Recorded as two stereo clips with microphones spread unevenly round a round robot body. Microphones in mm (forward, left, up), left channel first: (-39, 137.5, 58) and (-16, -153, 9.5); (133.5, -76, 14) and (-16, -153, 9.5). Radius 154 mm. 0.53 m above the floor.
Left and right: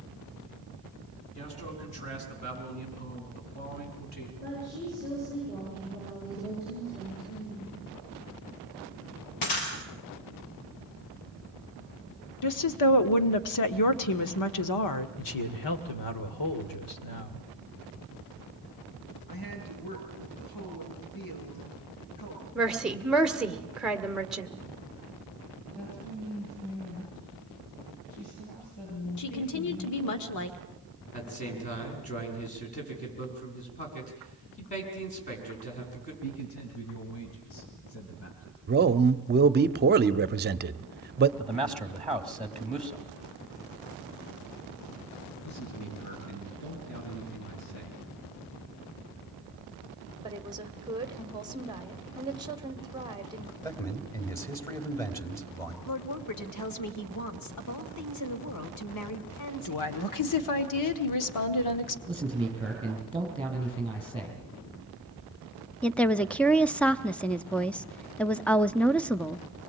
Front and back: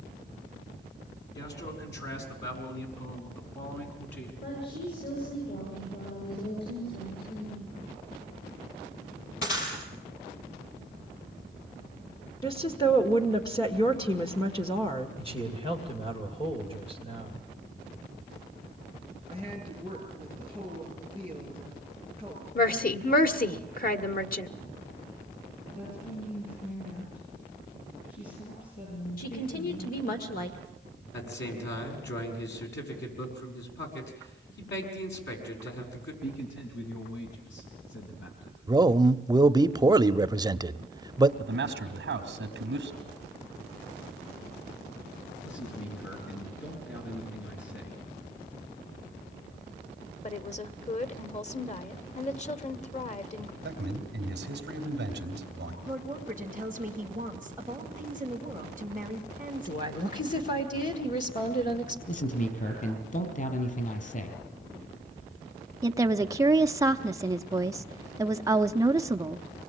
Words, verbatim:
Just to contrast the Babylonian poem with the following quotation. But she's still sleepwalking with a little Tintin Tintin. Just as though it wouldn't upset your team as much as ours. And she had helped him out of a hole just now. I had to work with the hoe on the field. Help. Mercy, mercy, cried the merchant. She continued to be much liked. At the same time, drawing his certificate book from his pocket, he begged the inspector to have the good... Be content with your wages, said the baptist. Rome will be poorly represented, but... But the master of the house said to Musa. Listen to me, Burke, and don't doubt anything I say. But it was a good and wholesome diet, and the children thrived in... Beckman, in his History of Inventions, volume... Lord Warburton tells me he wants, of all things in the world, to marry Pansy. Do I look as if I did? He responded unexpectedly. Listen to me, Kirk, and don't doubt anything I say. Yet there was a curious softness in his voice that was always noticeable,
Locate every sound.
1.4 s a man speaking: 25° left, 6.5 m; by 4.3 s 35° left, 5.5 m
4.4 s a woman speaking: 15° left, 9 m
9.4 s breaking glass: 75° left, 4 m
12.4 s a woman speaking: 100° left, 1.4 m
15.2 s a man speaking: 95° left, 2.5 m
19.3 s a woman speaking: 95° left, 8.5 m
22.6 s a woman speaking: straight ahead, 1.6 m
25.8 s a woman speaking: 60° left, 9 m
29.2 s a woman speaking: 65° left, 1.5 m
31.1 s a man speaking: 25° left, 6 m
36.2 s a man speaking: 45° left, 3 m
38.7 s a man speaking: 95° right, 0.9 m
41.4 s a man speaking: 175° right, 2.5 m
45.4 s a man speaking: 55° left, 7.5 m
50.2 s a woman speaking: 15° right, 1.5 m
53.6 s a man speaking: straight behind, 2.5 m
55.9 s a woman speaking: 125° left, 2 m
59.6 s a woman speaking: 80° left, 1.4 m
62.1 s a man speaking: 10° right, 5 m
65.8 s a woman speaking: 160° right, 0.7 m